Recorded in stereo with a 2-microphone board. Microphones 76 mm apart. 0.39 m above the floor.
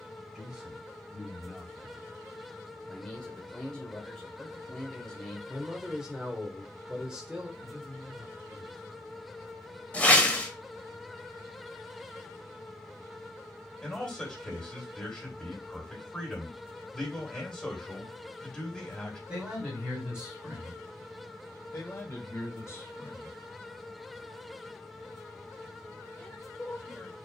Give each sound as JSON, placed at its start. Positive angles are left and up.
{"t": 0.3, "sound": "a man speaking", "side_deg": -15, "distance_m": 2.5}
{"t": 2.9, "sound": "a man speaking", "side_deg": 10, "distance_m": 1.0}
{"t": 5.5, "sound": "a man speaking", "side_deg": -10, "distance_m": 1.0}
{"t": 7.6, "sound": "a man speaking", "side_deg": -15, "distance_m": 2.5}
{"t": 9.9, "sound": "a whoosh", "side_deg": 20, "distance_m": 0.9}
{"t": 13.8, "sound": "a man speaking", "side_deg": 15, "distance_m": 2.0}
{"t": 19.3, "sound": "a man speaking", "side_deg": -15, "distance_m": 3.0}
{"t": 21.7, "sound": "a man speaking", "side_deg": 40, "distance_m": 1.4}
{"t": 26.2, "sound": "a woman speaking", "side_deg": 5, "distance_m": 1.3}